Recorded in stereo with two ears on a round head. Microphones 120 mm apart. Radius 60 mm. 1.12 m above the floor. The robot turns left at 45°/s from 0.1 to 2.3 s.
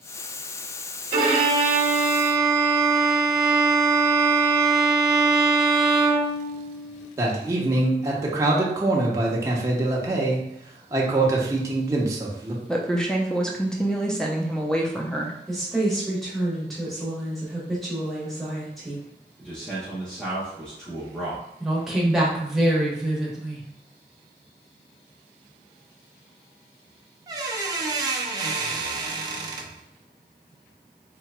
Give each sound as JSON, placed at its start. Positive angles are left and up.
{"t": 1.1, "sound": "a violin", "azimuth_deg": -125, "distance_m": 1.1}
{"t": 7.2, "sound": "a man speaking", "side_deg": -25, "distance_m": 0.8}
{"t": 12.7, "sound": "a woman speaking", "side_deg": 5, "distance_m": 0.5}
{"t": 15.5, "sound": "a woman speaking", "side_deg": 5, "distance_m": 1.2}
{"t": 19.4, "sound": "a man speaking", "side_deg": 10, "distance_m": 1.0}
{"t": 21.6, "sound": "a woman speaking", "side_deg": -5, "distance_m": 1.1}
{"t": 27.3, "sound": "a squeak", "side_deg": -30, "distance_m": 0.6}